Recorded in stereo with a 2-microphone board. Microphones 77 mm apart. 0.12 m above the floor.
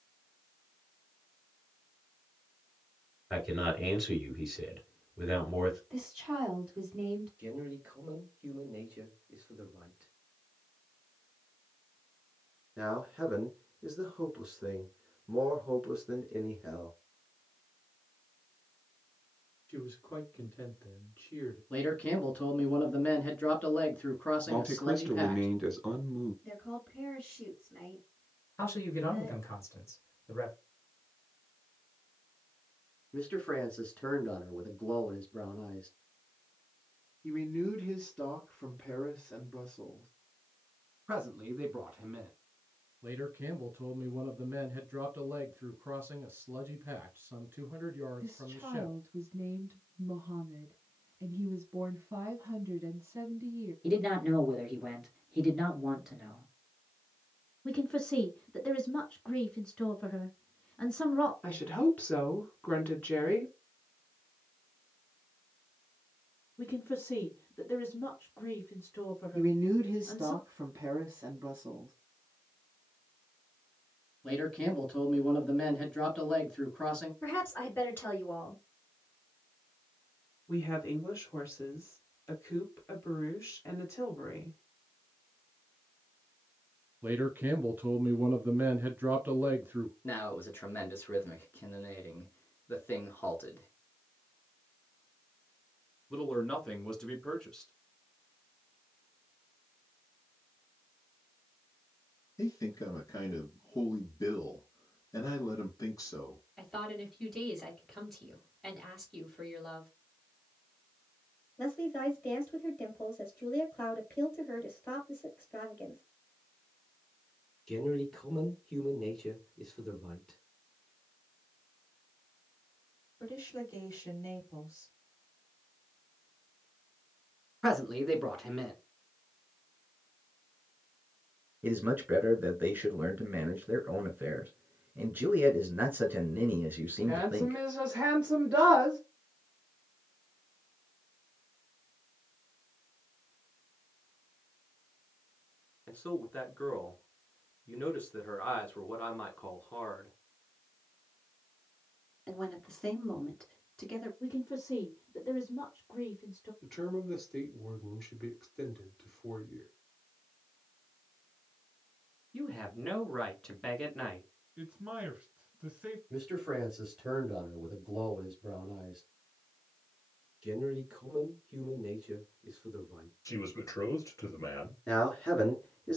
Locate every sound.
3.3 s a man speaking: 5° right (ahead or behind), 2.5 m
5.9 s a woman speaking: 10° right (ahead or behind), 2.5 m
7.4 s a man speaking: 20° right (ahead or behind), 1.9 m
12.8 s a man speaking: 10° right (ahead or behind), 1.4 m
19.7 s a man speaking: 25° left (ahead or behind), 1.7 m
21.7 s a man speaking: 20° left (ahead or behind), 1.1 m
24.5 s a man speaking: centre (ahead or behind), 1.3 m
26.4 s a woman speaking: 20° left (ahead or behind), 1.9 m
28.6 s a man speaking: 35° left (ahead or behind), 1.7 m
33.1 s a man speaking: 15° left (ahead or behind), 1.1 m
37.2 s a man speaking: 5° left (ahead or behind), 2 m
41.1 s a man speaking: 15° right (ahead or behind), 1.5 m
43.0 s a man speaking: 30° right (ahead or behind), 1.2 m
48.2 s a woman speaking: 35° right (ahead or behind), 1.5 m
53.8 s a man speaking: 5° right (ahead or behind), 1.7 m
57.6 s a woman speaking: 15° left (ahead or behind), 1.1 m
61.4 s a woman speaking: 20° left (ahead or behind), 1.1 m
66.6 s a woman speaking: 30° left (ahead or behind), 1.6 m
69.3 s a man speaking: 25° right (ahead or behind), 1.6 m
74.2 s a man speaking: 10° left (ahead or behind), 1.9 m
77.2 s a woman speaking: 30° left (ahead or behind), 1.8 m
80.5 s a woman speaking: 40° left (ahead or behind), 2.0 m
87.0 s a man speaking: 25° right (ahead or behind), 1.1 m
90.0 s a man speaking: 30° left (ahead or behind), 1.2 m
96.1 s a man speaking: 10° left (ahead or behind), 1.1 m
102.4 s a man speaking: 50° left (ahead or behind), 1.8 m
106.6 s a woman speaking: centre (ahead or behind), 2.5 m
111.6 s a woman speaking: 25° left (ahead or behind), 1.8 m
117.7 s a man speaking: 5° left (ahead or behind), 2.5 m
123.2 s a woman speaking: 45° left (ahead or behind), 2 m
127.6 s a man speaking: centre (ahead or behind), 1.1 m
131.6 s a man speaking: 25° right (ahead or behind), 1.1 m
137.1 s a woman speaking: 20° right (ahead or behind), 1.5 m
145.9 s a man speaking: 20° left (ahead or behind), 1.3 m
152.3 s a woman speaking: 10° left (ahead or behind), 1.7 m
154.2 s a woman speaking: 35° left (ahead or behind), 2.0 m
156.6 s a man speaking: 5° left (ahead or behind), 2.5 m
162.3 s a man speaking: 10° left (ahead or behind), 1.1 m
164.6 s a man speaking: 15° right (ahead or behind), 1.2 m
166.1 s a man speaking: 5° right (ahead or behind), 2.5 m
170.4 s a man speaking: 10° right (ahead or behind), 1.6 m
173.2 s a man speaking: 45° left (ahead or behind), 1.5 m
174.9 s a man speaking: 15° left (ahead or behind), 1.6 m